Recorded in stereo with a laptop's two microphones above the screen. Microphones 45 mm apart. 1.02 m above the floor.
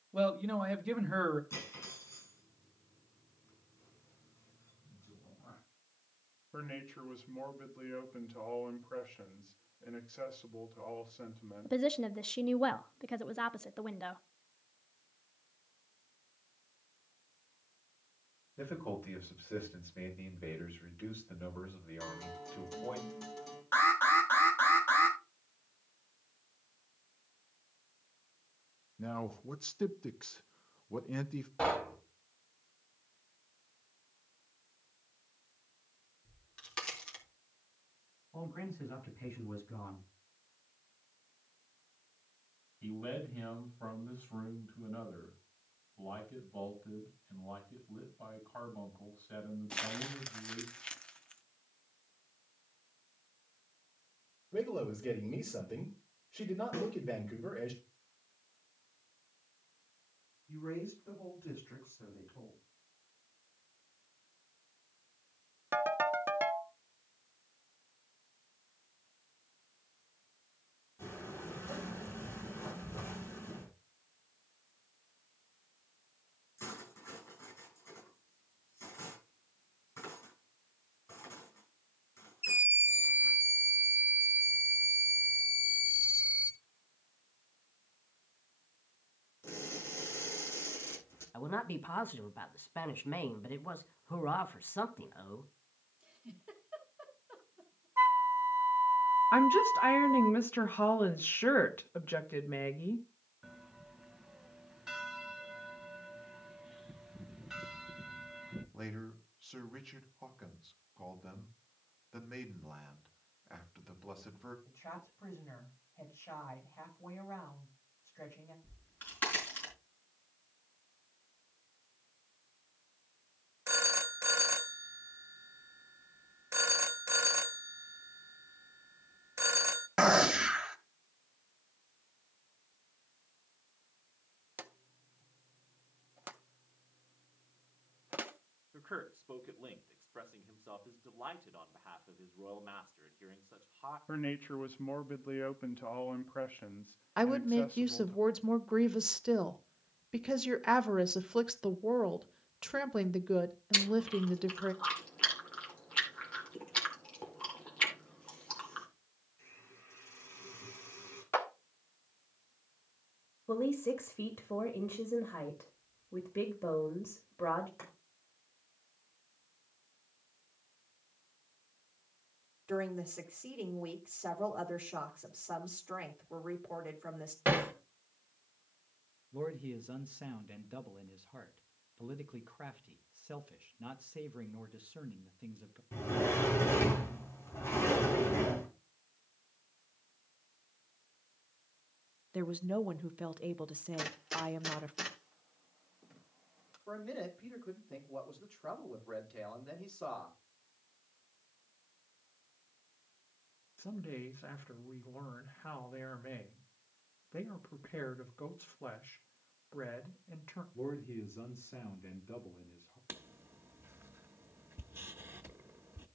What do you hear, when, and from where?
0.1 s a man speaking: 20° right (ahead or behind), 1.4 m
1.5 s cutlery clinking: 80° left, 6.5 m
6.5 s a man speaking: 10° left (ahead or behind), 2 m
11.7 s a woman speaking: 15° left (ahead or behind), 0.6 m
18.6 s a man speaking: 50° left (ahead or behind), 4.5 m
22.0 s a guitar: 5° left (ahead or behind), 3 m
23.7 s an alarm: 55° left (ahead or behind), 3.5 m
29.0 s a man speaking: 15° left (ahead or behind), 0.7 m
31.6 s knocking: 20° left (ahead or behind), 3.5 m
36.2 s a crack: 20° left (ahead or behind), 2.5 m
38.3 s a man speaking: 80° left, 7 m
42.8 s a man speaking: 40° left (ahead or behind), 5 m
49.7 s crumpling: 20° left (ahead or behind), 0.8 m
54.5 s a man speaking: 10° left (ahead or behind), 3.5 m
56.7 s a snare drum: 75° left (ahead or behind), 8.5 m
60.5 s a woman speaking: 60° left (ahead or behind), 8.5 m
65.7 s a ringtone: 55° right (ahead or behind), 0.9 m
71.0 s breathing: 65° left (ahead or behind), 4.5 m
76.6 s cutlery clinking: 80° left, 7 m
82.4 s a scream: 45° right (ahead or behind), 2.0 m
89.4 s crushing: 65° left (ahead or behind), 8.5 m
91.3 s a man speaking: 45° left (ahead or behind), 1.2 m
96.0 s a giggle: 25° right (ahead or behind), 2.0 m
98.0 s a flute: 55° right (ahead or behind), 0.6 m
99.3 s a woman speaking: 50° left (ahead or behind), 1.1 m
103.4 s a bell: 15° right (ahead or behind), 1.1 m
108.7 s a man speaking: centre (ahead or behind), 1.9 m
114.7 s a woman speaking: 75° left (ahead or behind), 5 m
118.6 s a crack: 45° left (ahead or behind), 5 m
123.7 s a phone ringing: 70° right (ahead or behind), 0.9 m
130.0 s a gunshot: 15° right (ahead or behind), 0.9 m
134.6 s a drawer: 45° right (ahead or behind), 0.6 m
138.7 s a man speaking: 45° right (ahead or behind), 1.4 m
144.1 s a man speaking: 40° left (ahead or behind), 0.9 m
147.2 s a woman speaking: 15° right (ahead or behind), 1.0 m
153.7 s chewing: 25° left (ahead or behind), 2 m
159.4 s a hiss: 75° left (ahead or behind), 8.5 m
161.3 s a clap: 60° left (ahead or behind), 1.4 m
163.5 s a woman speaking: 75° left (ahead or behind), 1.6 m
167.8 s chopping: 70° left (ahead or behind), 5 m
172.7 s a woman speaking: 30° right (ahead or behind), 2.5 m
177.4 s hammering: 45° right (ahead or behind), 1.2 m
179.3 s a man speaking: 30° right (ahead or behind), 1.1 m
185.9 s a sliding door: 70° left (ahead or behind), 3 m
192.3 s a woman speaking: 30° right (ahead or behind), 0.6 m
193.9 s a gunshot: 10° right (ahead or behind), 1.8 m
196.9 s a man speaking: 15° left (ahead or behind), 3 m
203.8 s a man speaking: 50° left (ahead or behind), 1.4 m
210.7 s a man speaking: 65° left (ahead or behind), 2.5 m
213.1 s writing: 60° right (ahead or behind), 1.1 m